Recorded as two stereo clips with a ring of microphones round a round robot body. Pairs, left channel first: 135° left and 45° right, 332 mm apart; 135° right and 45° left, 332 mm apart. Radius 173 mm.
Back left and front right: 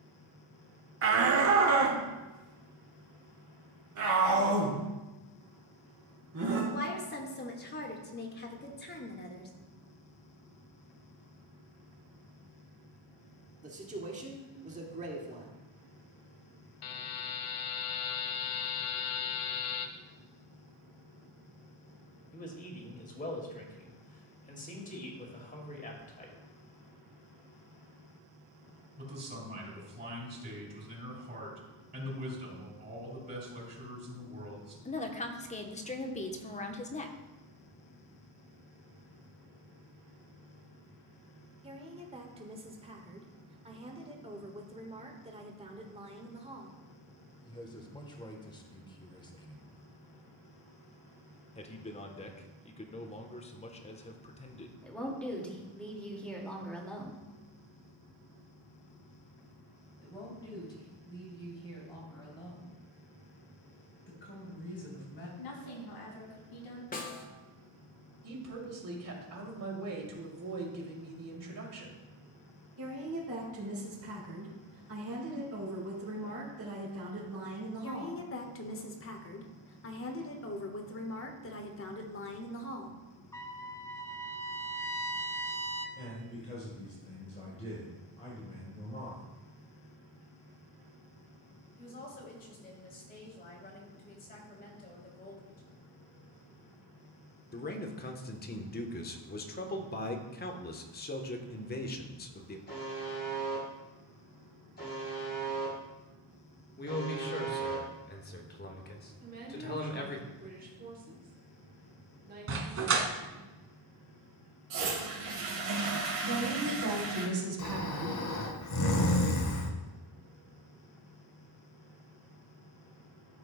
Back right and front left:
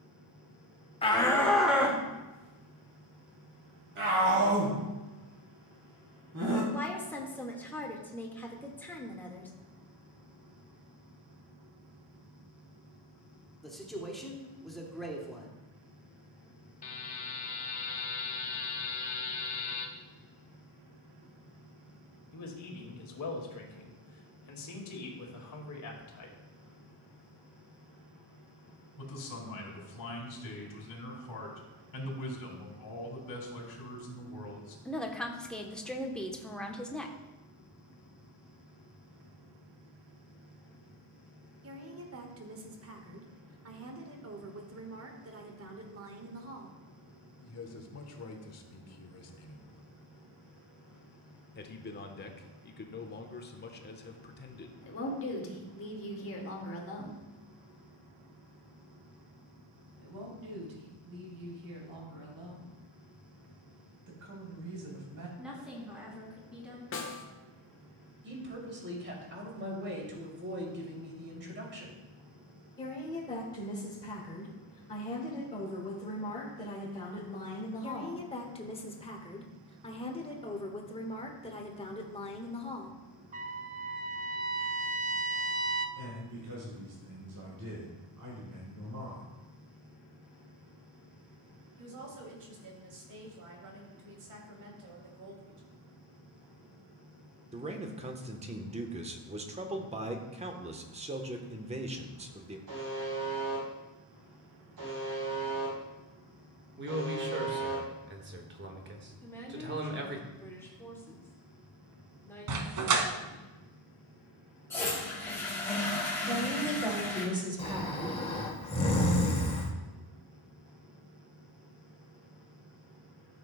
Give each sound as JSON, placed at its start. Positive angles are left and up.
{"t": 1.0, "sound": "a shout", "azimuth_deg": -70, "distance_m": 0.9}
{"t": 6.7, "sound": "a woman speaking", "azimuth_deg": 145, "distance_m": 1.3}
{"t": 13.6, "sound": "a man speaking", "azimuth_deg": -45, "distance_m": 1.4}
{"t": 16.8, "sound": "a buzzer", "azimuth_deg": 155, "distance_m": 0.8}
{"t": 22.3, "sound": "a man speaking", "azimuth_deg": -160, "distance_m": 1.8}
{"t": 29.0, "sound": "a man speaking", "azimuth_deg": -105, "distance_m": 3.0}
{"t": 34.9, "sound": "a woman speaking", "azimuth_deg": 140, "distance_m": 0.8}
{"t": 41.6, "sound": "a woman speaking", "azimuth_deg": 20, "distance_m": 1.3}
{"t": 47.4, "sound": "a man speaking", "azimuth_deg": -150, "distance_m": 1.1}
{"t": 51.5, "sound": "a man speaking", "azimuth_deg": -170, "distance_m": 0.9}
{"t": 54.8, "sound": "a woman speaking", "azimuth_deg": -140, "distance_m": 1.5}
{"t": 60.0, "sound": "a woman speaking", "azimuth_deg": 60, "distance_m": 4.5}
{"t": 64.1, "sound": "a woman speaking", "azimuth_deg": 80, "distance_m": 3.0}
{"t": 65.4, "sound": "a woman speaking", "azimuth_deg": 130, "distance_m": 3.0}
{"t": 66.9, "sound": "a snare drum", "azimuth_deg": -170, "distance_m": 1.1}
{"t": 68.2, "sound": "a woman speaking", "azimuth_deg": -10, "distance_m": 2.0}
{"t": 72.8, "sound": "a woman speaking", "azimuth_deg": -60, "distance_m": 2.5}
{"t": 77.8, "sound": "a woman speaking", "azimuth_deg": 160, "distance_m": 1.2}
{"t": 83.3, "sound": "a trumpet", "azimuth_deg": 65, "distance_m": 0.6}
{"t": 86.0, "sound": "a man speaking", "azimuth_deg": 70, "distance_m": 3.0}
{"t": 91.8, "sound": "a woman speaking", "azimuth_deg": 75, "distance_m": 2.5}
{"t": 97.5, "sound": "a man speaking", "azimuth_deg": 100, "distance_m": 0.9}
{"t": 102.7, "sound": "a buzzer", "azimuth_deg": 75, "distance_m": 4.5}
{"t": 106.8, "sound": "a man speaking", "azimuth_deg": 85, "distance_m": 1.4}
{"t": 109.2, "sound": "a woman speaking", "azimuth_deg": -60, "distance_m": 1.4}
{"t": 112.5, "sound": "a dog barking", "azimuth_deg": 10, "distance_m": 1.0}
{"t": 114.7, "sound": "a toilet flushing", "azimuth_deg": -55, "distance_m": 2.5}
{"t": 116.3, "sound": "a woman speaking", "azimuth_deg": -30, "distance_m": 1.9}
{"t": 117.6, "sound": "snoring", "azimuth_deg": 155, "distance_m": 1.3}